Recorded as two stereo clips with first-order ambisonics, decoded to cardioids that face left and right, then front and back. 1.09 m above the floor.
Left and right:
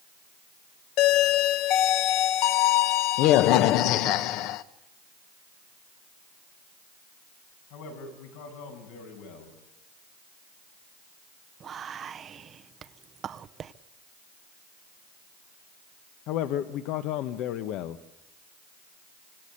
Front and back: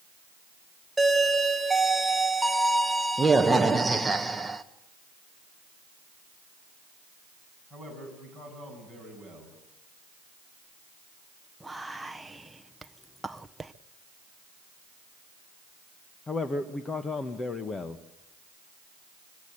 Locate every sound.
1.0 s a doorbell: 95° left, 1.1 m
7.7 s a man speaking: 80° left, 10 m
11.6 s whispering: 95° right, 0.7 m
16.3 s a man speaking: 70° left, 1.3 m